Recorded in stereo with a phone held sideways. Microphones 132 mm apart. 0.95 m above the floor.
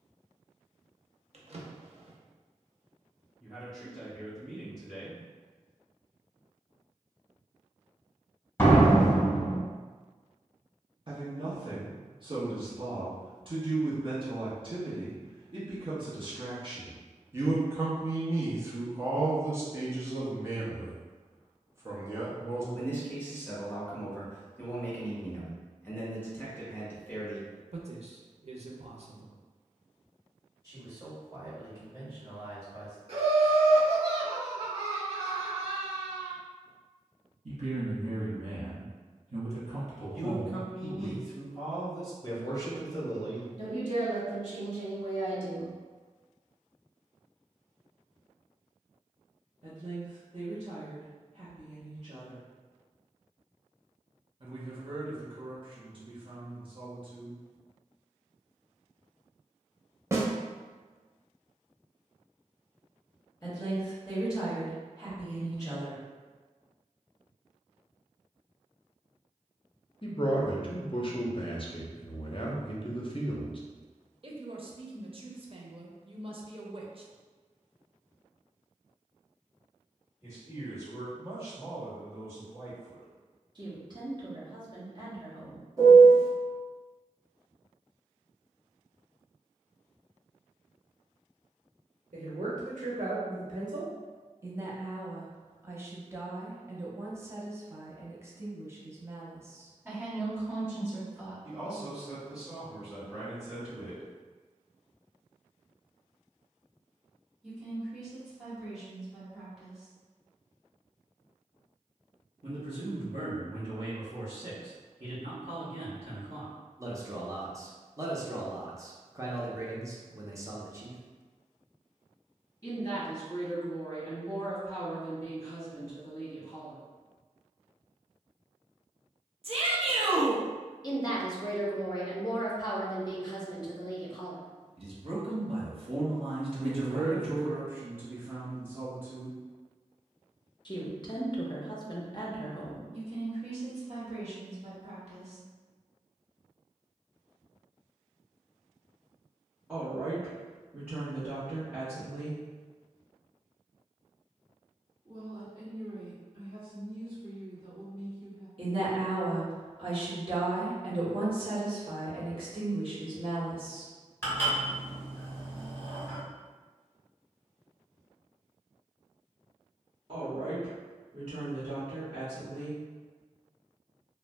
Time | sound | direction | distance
1.3 | a drawer | 50° right (ahead or behind) | 0.5 m
3.4 | a man speaking | 5° left (ahead or behind) | 0.8 m
8.6 | a door slam | 15° left (ahead or behind) | 1.6 m
11.1 | a man speaking | 40° right (ahead or behind) | 0.8 m
17.3 | a man speaking | 20° right (ahead or behind) | 0.8 m
22.7 | a man speaking | 15° left (ahead or behind) | 1.0 m
27.7 | a man speaking | 55° right (ahead or behind) | 0.6 m
30.6 | a man speaking | 25° right (ahead or behind) | 1.8 m
33.1 | laughter | 45° right (ahead or behind) | 0.7 m
37.5 | a man speaking | 60° right (ahead or behind) | 1.4 m
40.1 | a man speaking | centre (ahead or behind) | 1.1 m
42.2 | a man speaking | 30° left (ahead or behind) | 0.7 m
43.6 | a woman speaking | 65° right (ahead or behind) | 1.0 m
49.6 | a woman speaking | 55° right (ahead or behind) | 0.9 m
54.4 | a man speaking | 40° right (ahead or behind) | 0.9 m
60.1 | a snare drum | 20° right (ahead or behind) | 0.6 m
63.4 | a woman speaking | 25° left (ahead or behind) | 1.7 m
70.0 | a man speaking | 40° left (ahead or behind) | 0.5 m
74.2 | a woman speaking | 45° right (ahead or behind) | 0.5 m
80.2 | a man speaking | 20° right (ahead or behind) | 1.7 m
83.5 | a woman speaking | 35° right (ahead or behind) | 1.0 m
85.8 | a piano | 25° right (ahead or behind) | 0.8 m
92.1 | a woman speaking | 70° right (ahead or behind) | 1.1 m
94.4 | a woman speaking | 20° right (ahead or behind) | 0.7 m
99.8 | a woman speaking | 15° right (ahead or behind) | 1.5 m
101.4 | a man speaking | 5° right (ahead or behind) | 1.7 m
107.4 | a woman speaking | centre (ahead or behind) | 1.4 m
112.4 | a man speaking | 45° right (ahead or behind) | 0.9 m
116.8 | a man speaking | 25° right (ahead or behind) | 0.5 m
122.6 | a woman speaking | 25° left (ahead or behind) | 1.7 m
129.4 | a shout | 45° right (ahead or behind) | 0.7 m
130.8 | a woman speaking | 30° left (ahead or behind) | 0.7 m
134.8 | a man speaking | 45° right (ahead or behind) | 0.9 m
136.5 | a man speaking | 15° right (ahead or behind) | 1.1 m
140.7 | a woman speaking | 35° left (ahead or behind) | 0.6 m
142.9 | a woman speaking | 55° right (ahead or behind) | 1.1 m
149.7 | a woman speaking | 15° right (ahead or behind) | 1.0 m
155.1 | a woman speaking | 30° right (ahead or behind) | 1.8 m
158.6 | a woman speaking | 40° right (ahead or behind) | 1.3 m
164.2 | dishes clattering | 20° left (ahead or behind) | 1.5 m
170.1 | a woman speaking | 45° right (ahead or behind) | 1.1 m